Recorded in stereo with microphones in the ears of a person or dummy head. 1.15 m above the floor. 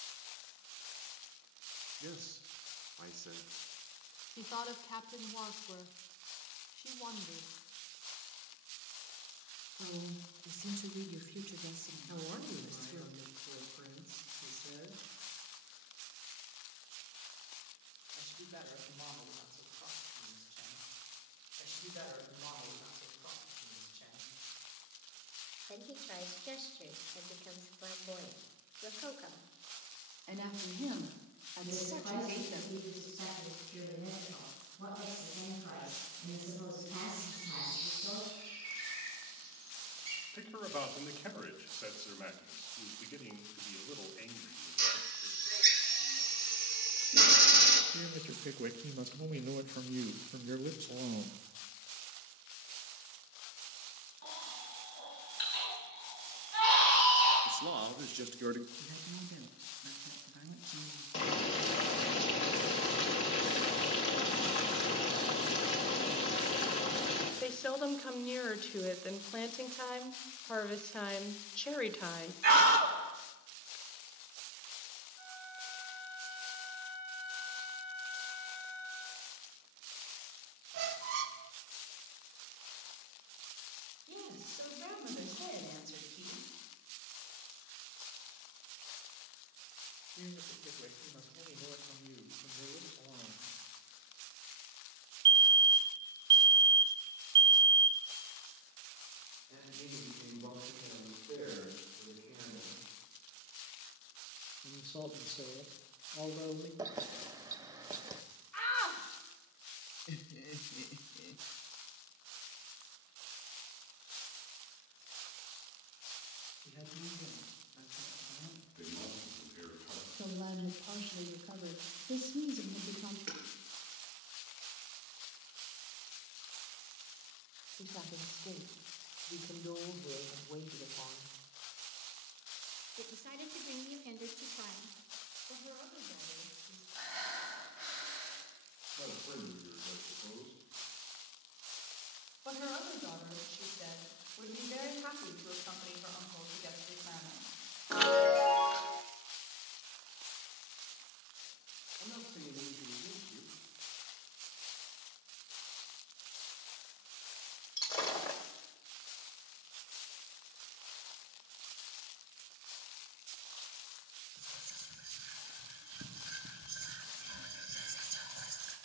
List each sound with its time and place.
2.0 s a man speaking: 70° right (ahead or behind), 0.9 m
4.4 s a woman speaking: 25° left (ahead or behind), 0.8 m
9.8 s a woman speaking: 65° right (ahead or behind), 1.4 m
12.1 s a woman speaking: 60° right (ahead or behind), 1.5 m
18.1 s a man speaking: 40° right (ahead or behind), 3.5 m
21.6 s a man speaking: 50° right (ahead or behind), 6 m
25.7 s a woman speaking: centre (ahead or behind), 2.5 m
30.3 s a woman speaking: 30° right (ahead or behind), 2 m
31.6 s a woman speaking: 60° right (ahead or behind), 7 m
37.2 s a bird: 30° right (ahead or behind), 8 m
40.3 s a man speaking: 5° left (ahead or behind), 1.9 m
44.8 s a drill: 50° right (ahead or behind), 1.1 m
47.9 s a man speaking: 45° right (ahead or behind), 0.7 m
54.2 s a baby crying: 60° right (ahead or behind), 7 m
57.5 s a man speaking: 55° right (ahead or behind), 0.7 m
58.8 s a man speaking: 65° right (ahead or behind), 1.3 m
61.1 s boiling: 30° left (ahead or behind), 1.5 m
67.4 s a woman speaking: 10° left (ahead or behind), 0.7 m
72.4 s a scream: 45° right (ahead or behind), 1.6 m
75.2 s a flute: 30° right (ahead or behind), 8 m
80.7 s a squeak: 65° right (ahead or behind), 0.6 m
84.1 s a woman speaking: 55° right (ahead or behind), 4.5 m
90.1 s a man speaking: 5° right (ahead or behind), 3.5 m
95.2 s a fire alarm: 20° right (ahead or behind), 0.9 m
99.5 s a man speaking: 40° right (ahead or behind), 5.5 m
104.6 s a man speaking: 5° left (ahead or behind), 1.1 m
106.8 s keys jangling: 15° right (ahead or behind), 0.7 m
108.5 s a shout: 5° left (ahead or behind), 2 m
110.1 s laughter: 55° left (ahead or behind), 0.6 m
116.6 s a man speaking: 15° left (ahead or behind), 4 m
118.6 s a man speaking: 45° right (ahead or behind), 9 m
120.2 s a woman speaking: 30° right (ahead or behind), 1.8 m
123.3 s hammering: 70° right (ahead or behind), 4 m
127.8 s a woman speaking: 20° left (ahead or behind), 1.4 m
133.0 s a woman speaking: 45° right (ahead or behind), 0.9 m
135.5 s a woman speaking: 30° right (ahead or behind), 4.5 m
136.9 s breathing: 10° right (ahead or behind), 5.5 m
139.0 s a man speaking: 30° left (ahead or behind), 5 m
142.4 s a woman speaking: 5° left (ahead or behind), 5 m
147.9 s a chime: centre (ahead or behind), 1.2 m
152.0 s a man speaking: centre (ahead or behind), 2.5 m
157.8 s breaking glass: 15° left (ahead or behind), 1.4 m
164.4 s whispering: 80° right, 2 m